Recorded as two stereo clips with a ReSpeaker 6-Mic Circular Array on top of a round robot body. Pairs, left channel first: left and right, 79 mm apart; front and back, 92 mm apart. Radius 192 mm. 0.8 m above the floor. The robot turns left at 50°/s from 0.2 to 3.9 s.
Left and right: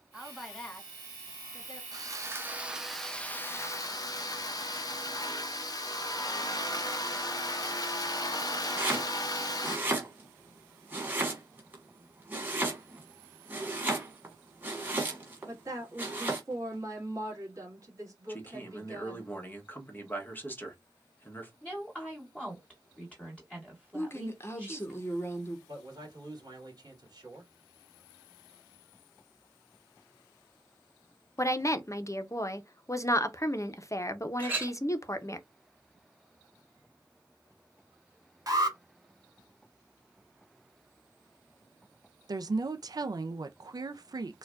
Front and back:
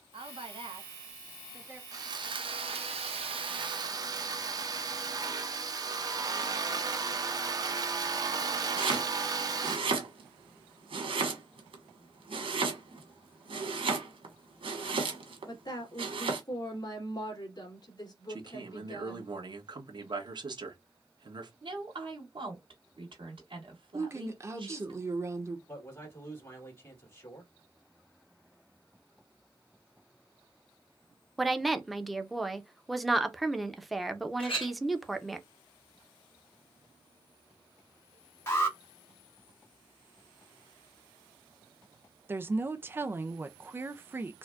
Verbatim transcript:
I'll buy that. But the But that was before my martyrdom to this book had begun. She came in the early morning, accompanied by her sister. And her no, I won't, returned Edda flatly. Looking absently She's... around the... But was I to lose my only chance of shore? What I meant, my dear boy, was not a permanent affair, but one of these Newport mar... There's no telling what queer freaks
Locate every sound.
0.1 s a woman speaking: 175° right, 1.4 m; by 1.8 s 105° left, 1.4 m
1.9 s sawing: 130° right, 0.6 m; by 9.8 s 130° left, 0.6 m
8.8 s chopping: 160° right, 1.4 m
15.4 s a woman speaking: 45° right, 1.9 m
18.3 s a man speaking: 155° left, 1.4 m
21.6 s a woman speaking: 165° left, 2.0 m
23.9 s a woman speaking: 135° left, 1.2 m
25.7 s a man speaking: 55° right, 2.5 m
31.4 s a woman speaking: 90° left, 0.8 m
34.4 s a clink: 25° right, 1.8 m
38.5 s an alarm: 60° right, 2 m
42.3 s a woman speaking: 115° right, 0.5 m